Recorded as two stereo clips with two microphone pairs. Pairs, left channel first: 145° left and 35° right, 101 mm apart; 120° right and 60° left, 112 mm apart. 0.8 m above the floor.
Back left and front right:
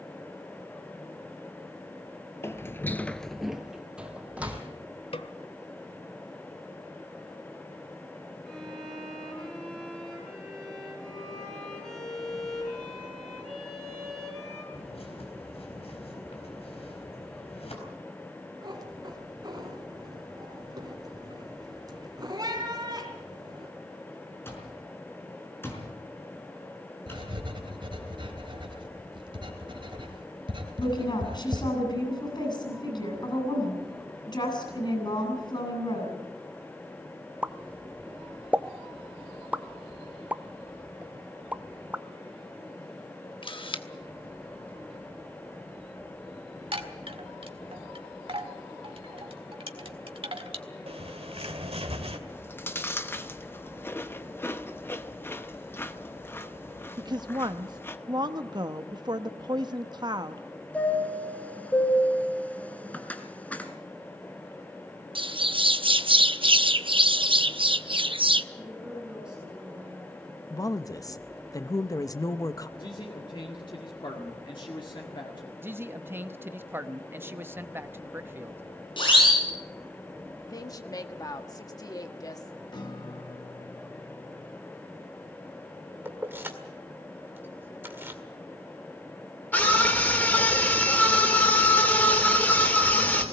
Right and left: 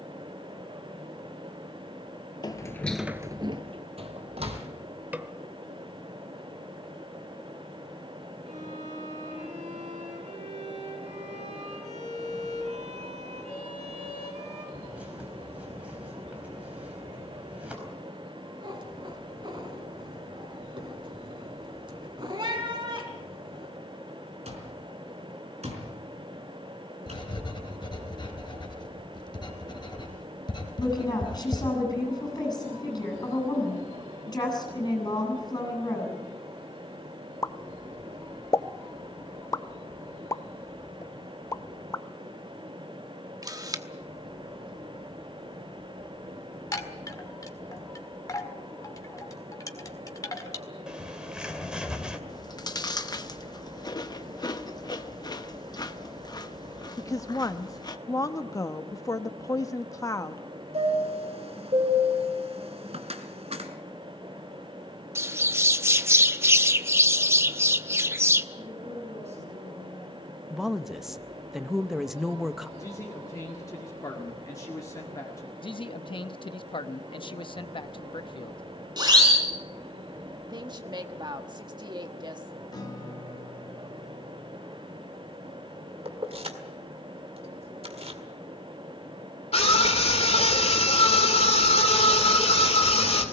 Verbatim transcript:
Looking up, she saw the beautiful face and figure of a woman, dressed in a long flowing robe. Because once, long ago, before the poison cloud, Volundas, than whom there is no more. Zizi obtained Titty's pardon, and she was sent back to. Zizi obtained Titty's pardon, and she was sent back to the brickfield. Things should make about sixty-eight guesses.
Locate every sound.
2.4 s footsteps: 155° right, 1.1 m; by 4.7 s 40° left, 2.5 m
5.1 s a snare drum: 135° left, 0.9 m
8.5 s a violin: 60° left, 5.5 m
14.7 s a bird: 135° left, 4.5 m
18.6 s a cat meowing: 15° left, 3.5 m
24.4 s an alarm clock: 75° left, 5 m
27.1 s writing: 75° right, 3.5 m
30.8 s a woman speaking: 175° right, 7.5 m
37.4 s a pop: 100° right, 0.5 m
43.4 s a camera shutter: 115° left, 1.0 m
46.7 s a chime: 60° right, 1.8 m
50.9 s a bird: 25° right, 2 m
52.3 s chewing: 155° right, 0.9 m
57.0 s a woman speaking: 70° right, 1.0 m
60.7 s a chime: 70° left, 1.6 m
65.2 s a bird: 10° right, 0.6 m
68.6 s a woman speaking: 45° left, 8.5 m
70.5 s a woman speaking: 145° left, 0.6 m
72.8 s a man speaking: straight behind, 2.0 m
75.6 s a man speaking: 100° right, 0.8 m
79.0 s a siren: 110° left, 7.5 m
80.4 s a woman speaking: 100° left, 1.4 m
82.7 s a guitar: 175° right, 1.1 m
86.0 s keys jangling: 35° left, 1.9 m
89.5 s a scream: 140° right, 3 m